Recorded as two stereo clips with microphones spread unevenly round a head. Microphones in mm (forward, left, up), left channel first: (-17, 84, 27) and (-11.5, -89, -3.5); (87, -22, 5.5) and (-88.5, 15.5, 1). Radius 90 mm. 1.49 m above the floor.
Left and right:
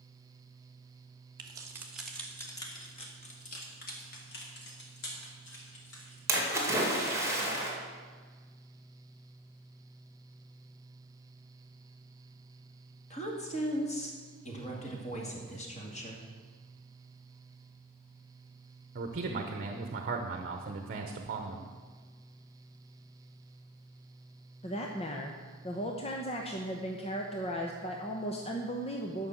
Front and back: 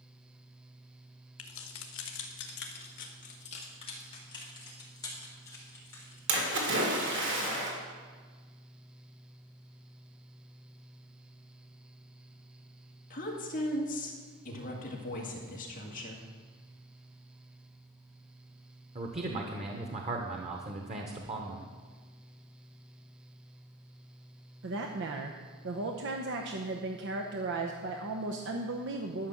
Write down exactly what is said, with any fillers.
Constance, interrupted a voice at this juncture. I repeated my command with my heart in my mouth and advanced upon them. For that matter, the whole transaction had been characterized by almost unbelievable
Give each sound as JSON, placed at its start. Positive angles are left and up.
{"t": 1.4, "sound": "keys jangling", "azimuth_deg": -20, "distance_m": 1.4}
{"t": 6.3, "sound": "a splash", "azimuth_deg": -165, "distance_m": 2.5}
{"t": 13.1, "sound": "a woman speaking", "azimuth_deg": 40, "distance_m": 2.0}
{"t": 18.9, "sound": "a man speaking", "azimuth_deg": -130, "distance_m": 1.0}
{"t": 24.6, "sound": "a woman speaking", "azimuth_deg": 145, "distance_m": 0.8}